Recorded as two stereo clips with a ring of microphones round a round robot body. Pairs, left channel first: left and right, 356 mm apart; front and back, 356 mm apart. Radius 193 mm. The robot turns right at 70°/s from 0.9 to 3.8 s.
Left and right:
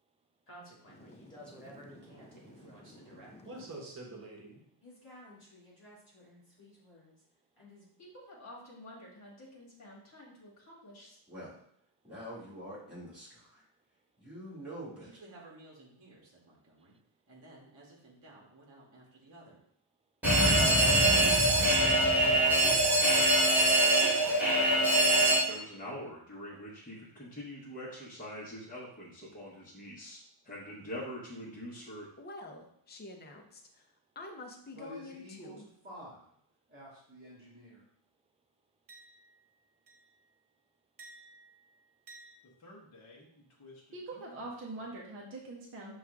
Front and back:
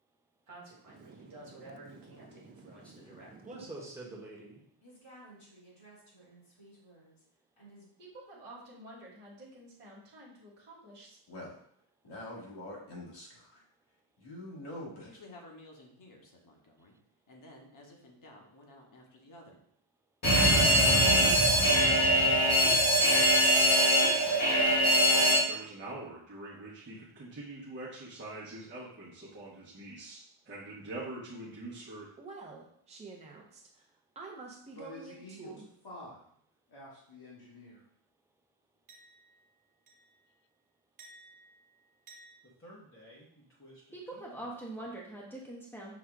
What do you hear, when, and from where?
0.5 s a man speaking: 140° left, 1.8 m; by 3.4 s 50° right, 1.8 m
3.5 s a man speaking: 125° right, 1.0 m; by 4.6 s 100° right, 1.0 m
4.8 s a woman speaking: 30° left, 2 m
8.0 s a woman speaking: 120° left, 1.3 m
11.3 s a man speaking: 5° right, 1.6 m
15.0 s a man speaking: 35° right, 1.0 m
20.2 s a fire alarm: 5° right, 2 m
25.5 s a man speaking: 140° left, 0.9 m
32.2 s a woman speaking: 125° left, 0.5 m
34.7 s a man speaking: 25° right, 1.2 m
38.9 s a clink: 145° right, 1.3 m
42.4 s a man speaking: 50° left, 0.7 m
43.9 s a woman speaking: 80° right, 0.6 m